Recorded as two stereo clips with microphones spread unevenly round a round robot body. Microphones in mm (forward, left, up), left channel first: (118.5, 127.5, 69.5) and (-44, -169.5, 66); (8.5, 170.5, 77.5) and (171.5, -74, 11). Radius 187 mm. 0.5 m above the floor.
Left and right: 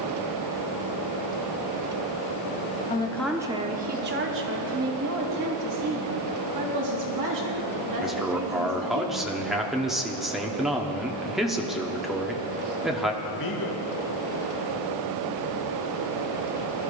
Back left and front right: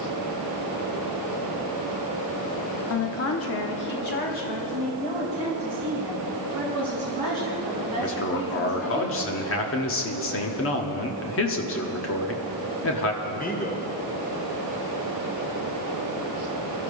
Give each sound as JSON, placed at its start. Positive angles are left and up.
{"t": 2.9, "sound": "a woman speaking", "azimuth_deg": 120, "distance_m": 0.9}
{"t": 8.0, "sound": "a man speaking", "azimuth_deg": 155, "distance_m": 1.3}
{"t": 13.2, "sound": "a man speaking", "azimuth_deg": 55, "distance_m": 1.8}